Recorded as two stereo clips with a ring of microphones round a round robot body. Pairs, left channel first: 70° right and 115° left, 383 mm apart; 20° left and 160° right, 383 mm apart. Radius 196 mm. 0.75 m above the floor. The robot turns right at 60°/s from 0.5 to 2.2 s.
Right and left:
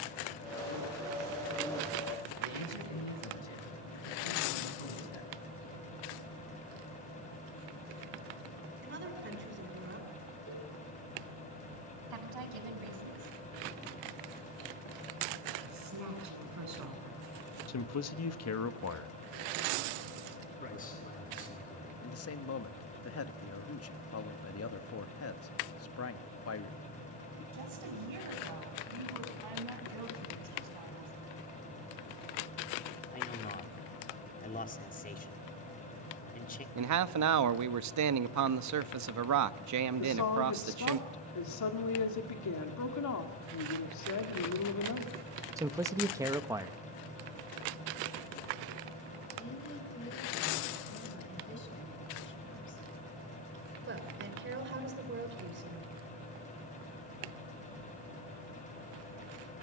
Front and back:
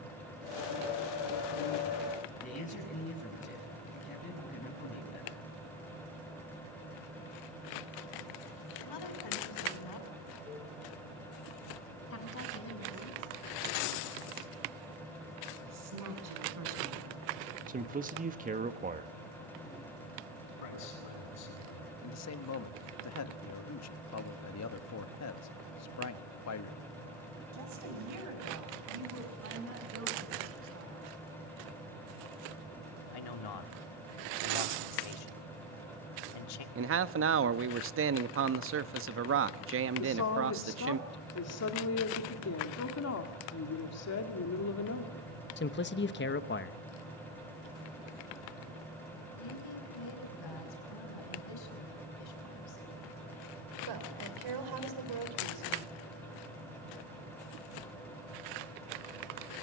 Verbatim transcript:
Simplicity of care required. In the same moment, the head of the Aruji, followed by the other four heads, sprang at Huairou. Just a year ago, you were unknown. I know not. I lost sensation. In half an hour, we were standing upon the surface of a rock, jammed in across the chimney. As suddenly as it began, broken off, you would have said in the middle of a note. Simplicity of care required.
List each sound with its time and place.
2.4 s a man speaking: 50° right, 6.5 m
8.8 s a woman speaking: 50° left, 6 m
10.5 s a cowbell: 115° left, 7 m
12.1 s a woman speaking: 80° left, 6 m
15.7 s a woman speaking: 160° left, 9 m
17.7 s a man speaking: 95° right, 1.5 m
20.6 s a man speaking: 5° left, 9 m
22.0 s a man speaking: 20° right, 1.2 m
27.5 s a woman speaking: 155° left, 7 m
29.4 s a woman speaking: 145° left, 6.5 m
33.1 s a man speaking: straight ahead, 2 m
36.8 s a man speaking: 150° left, 0.9 m
40.0 s a woman speaking: 25° right, 2 m
45.6 s a man speaking: 40° left, 1.1 m
49.4 s a woman speaking: 5° right, 5 m
53.9 s a woman speaking: 175° left, 4 m